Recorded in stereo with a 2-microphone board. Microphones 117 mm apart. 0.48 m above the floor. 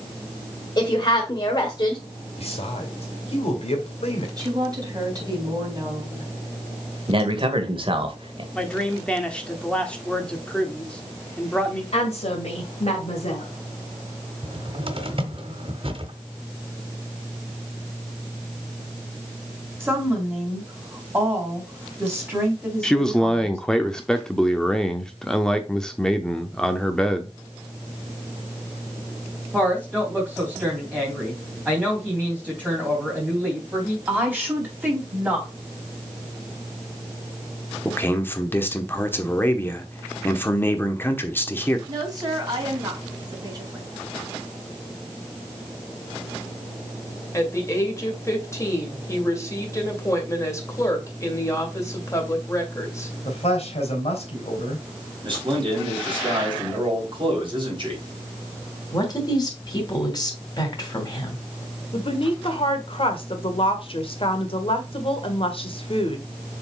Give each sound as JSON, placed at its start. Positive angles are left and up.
{"t": 0.8, "sound": "a woman speaking", "side_deg": 40, "distance_m": 1.2}
{"t": 2.4, "sound": "a man speaking", "side_deg": 60, "distance_m": 2.5}
{"t": 4.4, "sound": "a woman speaking", "side_deg": -35, "distance_m": 3.5}
{"t": 7.1, "sound": "a man speaking", "side_deg": -50, "distance_m": 1.5}
{"t": 8.5, "sound": "a man speaking", "side_deg": 10, "distance_m": 1.4}
{"t": 11.9, "sound": "a woman speaking", "side_deg": 65, "distance_m": 1.8}
{"t": 14.4, "sound": "a cupboard door", "side_deg": -50, "distance_m": 1.2}
{"t": 19.8, "sound": "a woman speaking", "side_deg": -20, "distance_m": 3.5}
{"t": 22.8, "sound": "a man speaking", "side_deg": 5, "distance_m": 0.7}
{"t": 29.5, "sound": "a woman speaking", "side_deg": -15, "distance_m": 2.5}
{"t": 34.1, "sound": "a woman speaking", "side_deg": -15, "distance_m": 3.5}
{"t": 37.9, "sound": "a man speaking", "side_deg": 20, "distance_m": 1.1}
{"t": 41.9, "sound": "a woman speaking", "side_deg": -35, "distance_m": 3.5}
{"t": 47.3, "sound": "a woman speaking", "side_deg": 25, "distance_m": 2.5}
{"t": 53.2, "sound": "a man speaking", "side_deg": 65, "distance_m": 3.0}
{"t": 55.2, "sound": "a man speaking", "side_deg": -45, "distance_m": 3.5}
{"t": 58.9, "sound": "a man speaking", "side_deg": 35, "distance_m": 3.0}
{"t": 61.9, "sound": "a woman speaking", "side_deg": 50, "distance_m": 1.5}